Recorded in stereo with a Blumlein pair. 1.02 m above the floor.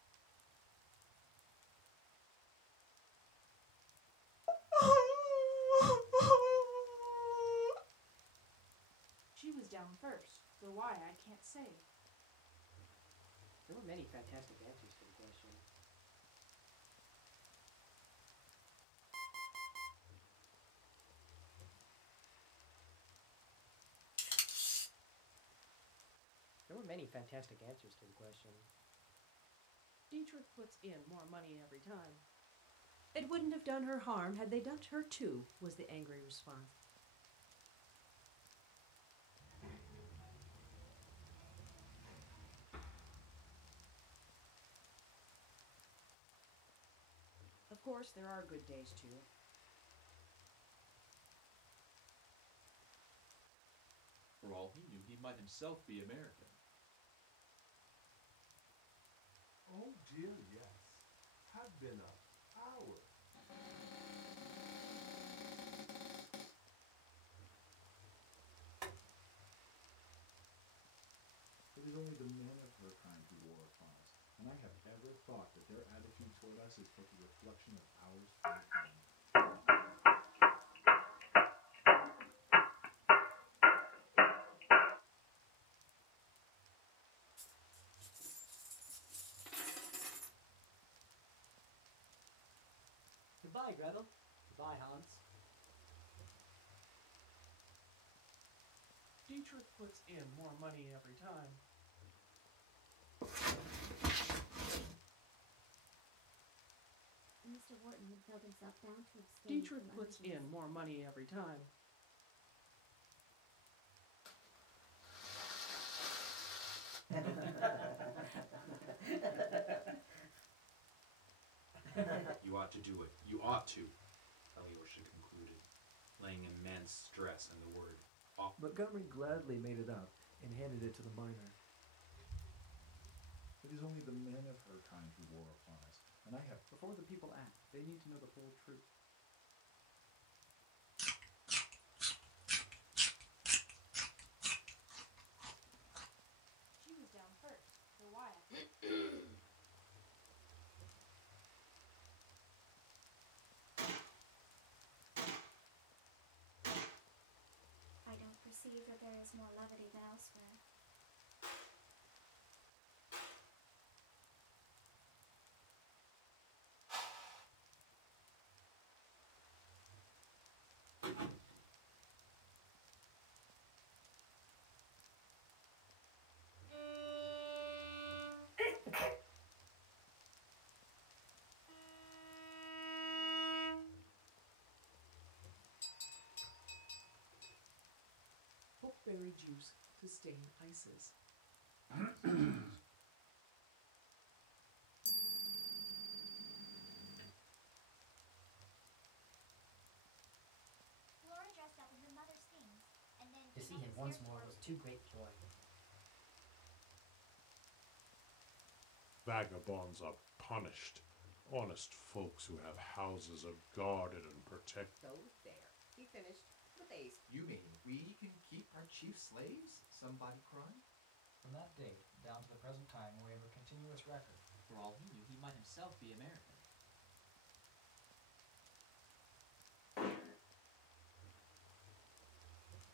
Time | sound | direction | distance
4.5 | crying | 10° left | 0.7 m
9.4 | a woman speaking | 20° right | 1.3 m
13.7 | a man speaking | 5° right | 1.5 m
19.1 | an alarm clock | 30° right | 0.7 m
24.2 | tape being pulled | 60° left | 0.8 m
26.7 | a man speaking | 5° left | 0.6 m
30.1 | a woman speaking | 15° right | 0.7 m
33.1 | a woman speaking | 25° right | 0.6 m
39.4 | a child speaking | 20° right | 1.7 m
42.7 | an explosion | straight ahead | 1.1 m
47.7 | a woman speaking | 15° left | 0.7 m
54.4 | a man speaking | 25° right | 1.1 m
59.7 | a man speaking | 60° left | 1.4 m
63.3 | a cupboard door | 45° left | 0.7 m
68.8 | boiling | 35° right | 1.5 m
71.8 | a man speaking | 50° left | 0.6 m
78.4 | hammering | 35° left | 0.6 m
87.4 | a dropped coin | 5° right | 1.0 m
93.4 | a man speaking | 65° right | 0.7 m
99.3 | a woman speaking | 20° right | 1.7 m
103.2 | scissors | 20° right | 1.1 m
107.4 | a woman speaking | 20° right | 0.7 m
109.5 | a woman speaking | straight ahead | 0.7 m
114.2 | crumpling | 30° left | 0.6 m
117.1 | laughter | 45° right | 0.8 m
122.4 | a man speaking | 65° right | 0.9 m
128.6 | a man speaking | 25° right | 0.6 m
132.1 | a child speaking | 20° right | 1.8 m
133.6 | a man speaking | 5° left | 1.3 m
136.7 | a man speaking | 40° left | 0.7 m
141.0 | chewing | 10° right | 0.8 m
146.8 | a woman speaking | 25° right | 1.8 m
148.5 | throat clearing | 45° left | 1.0 m
153.8 | a gunshot | 60° right | 0.6 m
158.1 | a woman speaking | 60° right | 1.0 m
161.4 | a gunshot | 65° left | 1.2 m
166.9 | a whoosh | 15° right | 1.2 m
171.0 | a thud | 65° right | 0.9 m
176.7 | a violin | 55° right | 1.4 m
178.6 | a sneeze | 15° right | 1.3 m
181.7 | a violin | 25° right | 1.8 m
185.8 | a bell | 60° left | 1.1 m
188.8 | a woman speaking | 60° right | 0.8 m
191.9 | throat clearing | 45° right | 1.0 m
195.1 | a chime | 65° left | 0.7 m
201.2 | a woman speaking | 20° right | 1.7 m
203.6 | a man speaking | 25° right | 1.7 m
209.3 | a man speaking | 20° left | 0.5 m
215.0 | a man speaking | 5° right | 1.1 m
217.3 | a man speaking | 70° left | 0.9 m
221.4 | a man speaking | 20° right | 1.6 m
224.7 | a man speaking | 20° right | 1.8 m
230.0 | hammering | 35° left | 0.7 m